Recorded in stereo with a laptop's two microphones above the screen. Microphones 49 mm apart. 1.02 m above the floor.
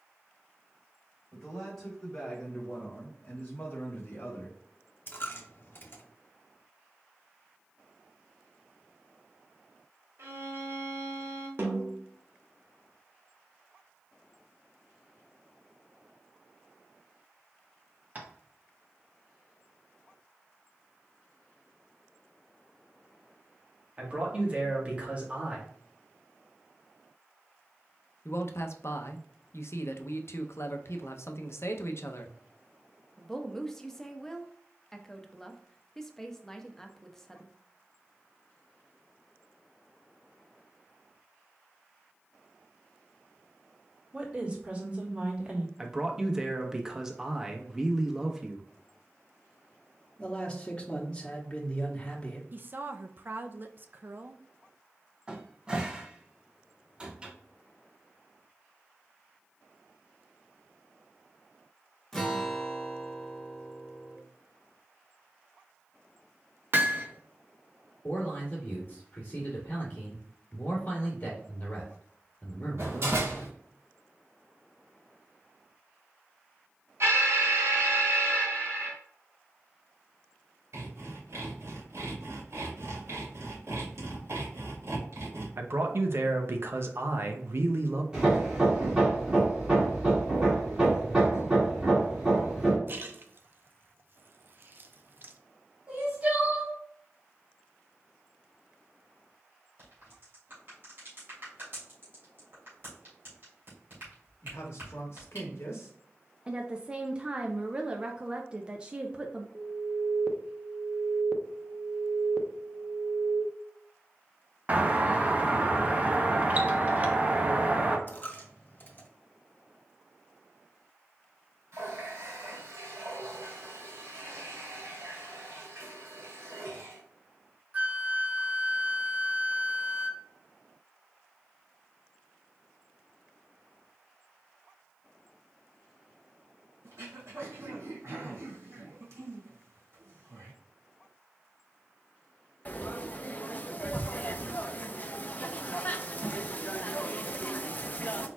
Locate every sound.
1.3 s a man speaking: 5° left (ahead or behind), 2 m; by 4.6 s 40° left (ahead or behind), 0.9 m
5.1 s a dropped coin: 45° left (ahead or behind), 0.7 m
10.2 s a violin: 70° right (ahead or behind), 1.3 m
11.6 s a snare drum: 50° right (ahead or behind), 1.0 m
18.1 s tapping: 35° right (ahead or behind), 1.1 m
24.0 s a man speaking: 25° right (ahead or behind), 1.5 m
28.2 s a man speaking: 60° left (ahead or behind), 0.6 m
33.2 s a woman speaking: 10° left (ahead or behind), 0.9 m
44.1 s a woman speaking: 25° right (ahead or behind), 1.5 m
45.8 s a man speaking: 10° right (ahead or behind), 1.1 m
50.2 s a man speaking: 20° left (ahead or behind), 1.0 m
52.5 s a woman speaking: 45° right (ahead or behind), 0.6 m
55.3 s a cupboard door: 20° right (ahead or behind), 1.0 m
62.1 s a guitar: 10° left (ahead or behind), 1.2 m
66.7 s hammering: 45° right (ahead or behind), 0.9 m
68.0 s a man speaking: 40° left (ahead or behind), 1.9 m
72.8 s a door slam: 60° right (ahead or behind), 2 m
77.0 s an alarm: 65° right (ahead or behind), 2.5 m
80.7 s sawing: 70° right (ahead or behind), 2 m
85.6 s a man speaking: 55° right (ahead or behind), 0.6 m
88.1 s hammering: 15° right (ahead or behind), 2 m
92.9 s a splash: 45° right (ahead or behind), 0.5 m
95.9 s crying: 25° right (ahead or behind), 1.6 m
99.8 s a crack: 45° right (ahead or behind), 2.5 m
104.4 s a man speaking: 60° left (ahead or behind), 1.4 m
106.5 s a woman speaking: 20° right (ahead or behind), 0.5 m
109.5 s an alarm: 20° right (ahead or behind), 0.7 m
114.7 s a doorbell: 30° right (ahead or behind), 0.6 m
118.1 s a dropped coin: 40° left (ahead or behind), 1.2 m
121.7 s a running tap: 80° right, 2.5 m
127.7 s a flute: 30° right (ahead or behind), 0.7 m
136.8 s throat clearing: 75° right (ahead or behind), 2.5 m
142.7 s frying: 35° left (ahead or behind), 0.6 m